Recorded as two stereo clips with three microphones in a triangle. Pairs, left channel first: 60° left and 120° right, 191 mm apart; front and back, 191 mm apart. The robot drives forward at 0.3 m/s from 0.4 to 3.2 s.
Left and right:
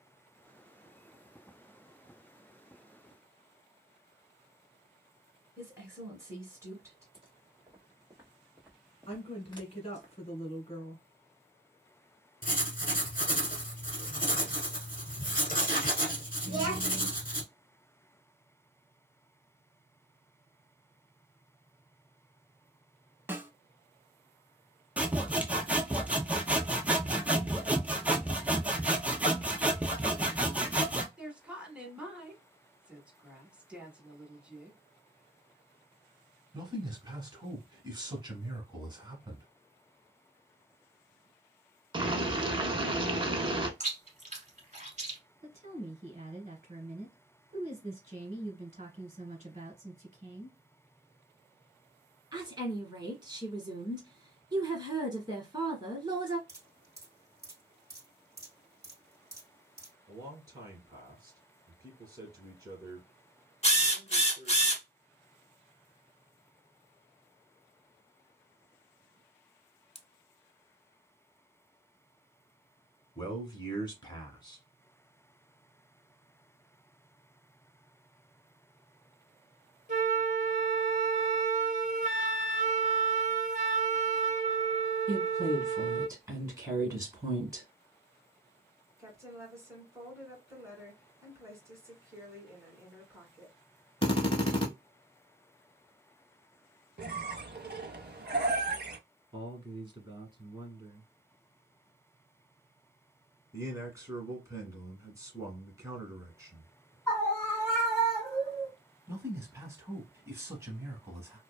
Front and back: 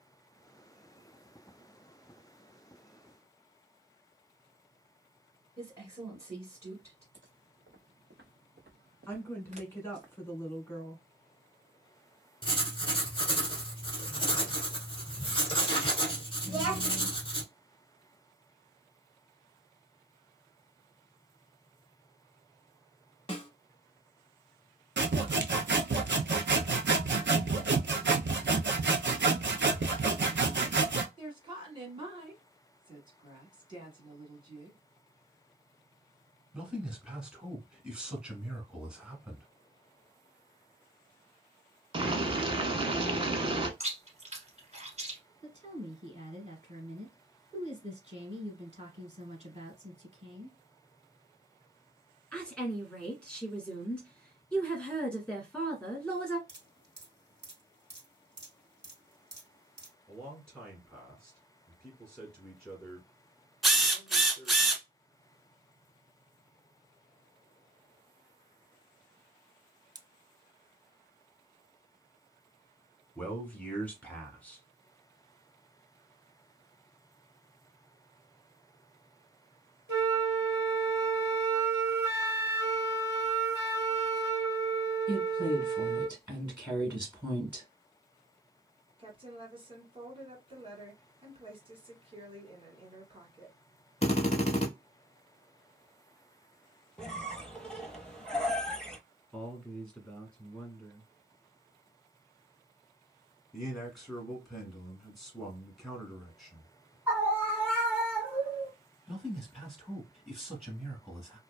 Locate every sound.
5.6 s a woman speaking: 150° right, 1.5 m
7.1 s footsteps: straight behind, 1.7 m; by 10.1 s 105° left, 0.9 m
9.1 s a woman speaking: 65° left, 1.2 m
12.4 s writing: 55° left, 1.0 m
16.5 s a child speaking: 100° right, 0.8 m
23.3 s a snare drum: 45° right, 0.5 m
25.0 s sawing: 160° left, 0.5 m
31.2 s a woman speaking: 165° left, 1.2 m
36.5 s a man speaking: 100° right, 1.1 m
41.9 s boiling: 155° right, 0.5 m
43.8 s chewing: 145° right, 1.2 m
45.4 s a woman speaking: 145° right, 1.5 m
52.3 s a woman speaking: 80° right, 1.3 m
56.5 s dripping: 170° left, 1.3 m
60.1 s a man speaking: 80° right, 1.5 m
63.6 s a drill: 90° left, 0.7 m
70.0 s a pop: 110° left, 0.5 m
73.2 s a man speaking: 70° left, 1.1 m
79.9 s a flute: 165° right, 1.1 m
85.1 s a woman speaking: 120° right, 1.6 m
89.0 s a woman speaking: 175° right, 1.5 m
94.0 s a drill: 20° left, 0.7 m
97.0 s a squeak: 85° right, 0.5 m
99.3 s a man speaking: 80° right, 1.2 m
103.5 s a man speaking: 90° right, 1.5 m
107.1 s a scream: 115° left, 1.5 m
109.1 s a man speaking: 85° right, 1.1 m